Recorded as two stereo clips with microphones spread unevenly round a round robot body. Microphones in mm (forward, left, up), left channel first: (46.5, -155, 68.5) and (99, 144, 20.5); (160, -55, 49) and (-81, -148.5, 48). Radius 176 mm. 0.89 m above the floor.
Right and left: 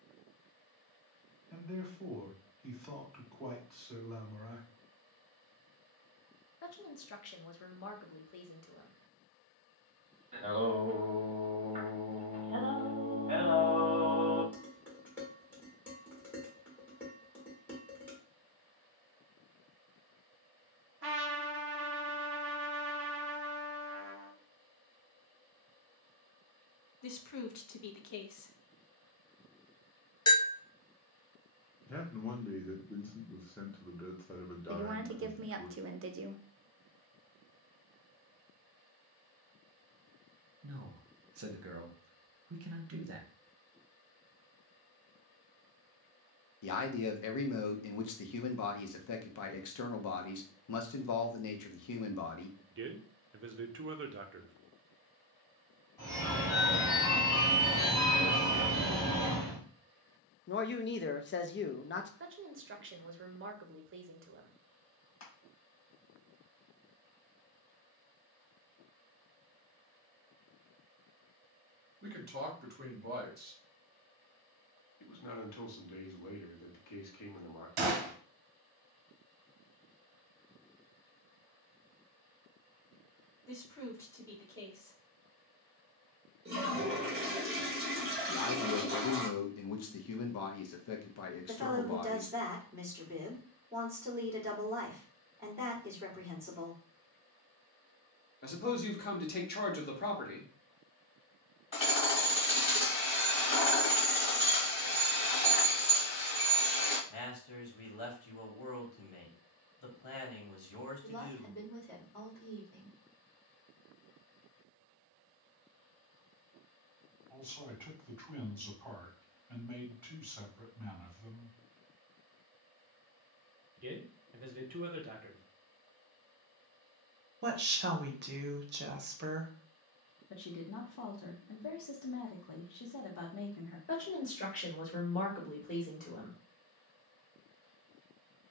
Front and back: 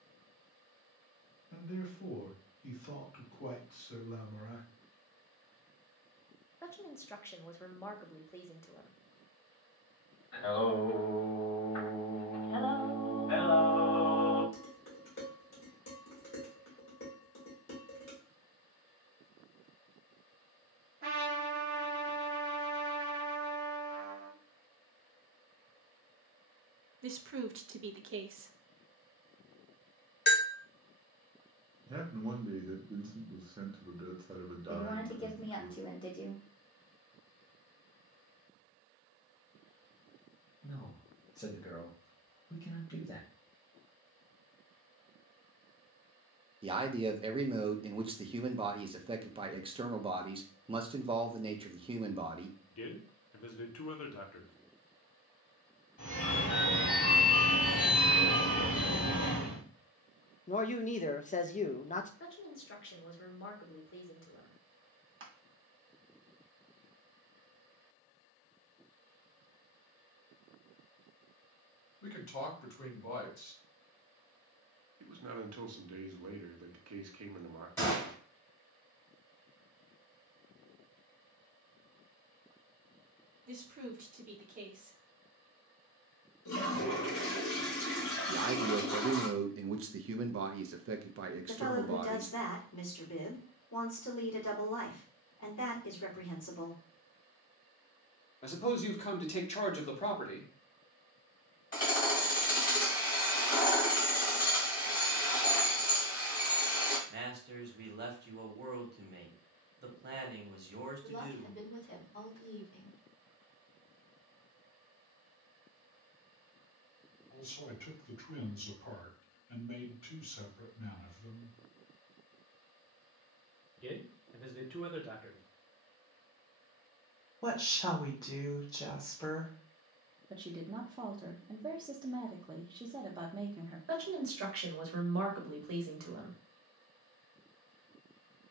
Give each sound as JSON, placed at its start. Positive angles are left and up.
{"t": 1.5, "sound": "a man speaking", "azimuth_deg": -10, "distance_m": 2.0}
{"t": 6.6, "sound": "a woman speaking", "azimuth_deg": -60, "distance_m": 0.8}
{"t": 10.3, "sound": "singing", "azimuth_deg": 15, "distance_m": 1.7}
{"t": 14.5, "sound": "dishes clattering", "azimuth_deg": -15, "distance_m": 1.8}
{"t": 21.0, "sound": "a trumpet", "azimuth_deg": 140, "distance_m": 0.5}
{"t": 27.0, "sound": "a woman speaking", "azimuth_deg": -130, "distance_m": 0.6}
{"t": 30.3, "sound": "a bell", "azimuth_deg": -20, "distance_m": 0.9}
{"t": 31.9, "sound": "a man speaking", "azimuth_deg": 160, "distance_m": 0.6}
{"t": 34.7, "sound": "a woman speaking", "azimuth_deg": 90, "distance_m": 0.5}
{"t": 40.6, "sound": "a man speaking", "azimuth_deg": 95, "distance_m": 0.7}
{"t": 46.6, "sound": "a man speaking", "azimuth_deg": -95, "distance_m": 0.7}
{"t": 52.7, "sound": "a man speaking", "azimuth_deg": 40, "distance_m": 0.6}
{"t": 56.0, "sound": "a phone ringing", "azimuth_deg": -20, "distance_m": 1.9}
{"t": 60.5, "sound": "a man speaking", "azimuth_deg": -40, "distance_m": 0.6}
{"t": 62.2, "sound": "a woman speaking", "azimuth_deg": 50, "distance_m": 0.8}
{"t": 65.2, "sound": "crushing", "azimuth_deg": -140, "distance_m": 1.1}
{"t": 72.0, "sound": "a man speaking", "azimuth_deg": 25, "distance_m": 1.5}
{"t": 75.0, "sound": "a man speaking", "azimuth_deg": -135, "distance_m": 0.8}
{"t": 77.8, "sound": "a gunshot", "azimuth_deg": 100, "distance_m": 0.7}
{"t": 83.5, "sound": "a woman speaking", "azimuth_deg": 175, "distance_m": 1.0}
{"t": 86.5, "sound": "a toilet flushing", "azimuth_deg": 25, "distance_m": 2.0}
{"t": 88.3, "sound": "a man speaking", "azimuth_deg": -140, "distance_m": 0.5}
{"t": 91.5, "sound": "a woman speaking", "azimuth_deg": 0, "distance_m": 1.8}
{"t": 98.4, "sound": "a man speaking", "azimuth_deg": -40, "distance_m": 1.2}
{"t": 101.7, "sound": "hammering", "azimuth_deg": -35, "distance_m": 1.4}
{"t": 107.1, "sound": "a man speaking", "azimuth_deg": -110, "distance_m": 1.3}
{"t": 111.0, "sound": "a woman speaking", "azimuth_deg": -15, "distance_m": 1.9}
{"t": 117.3, "sound": "a man speaking", "azimuth_deg": -15, "distance_m": 2.0}
{"t": 123.8, "sound": "a man speaking", "azimuth_deg": 105, "distance_m": 0.8}
{"t": 127.4, "sound": "a woman speaking", "azimuth_deg": 90, "distance_m": 0.7}
{"t": 130.3, "sound": "a woman speaking", "azimuth_deg": -90, "distance_m": 0.8}
{"t": 133.9, "sound": "a woman speaking", "azimuth_deg": -170, "distance_m": 1.1}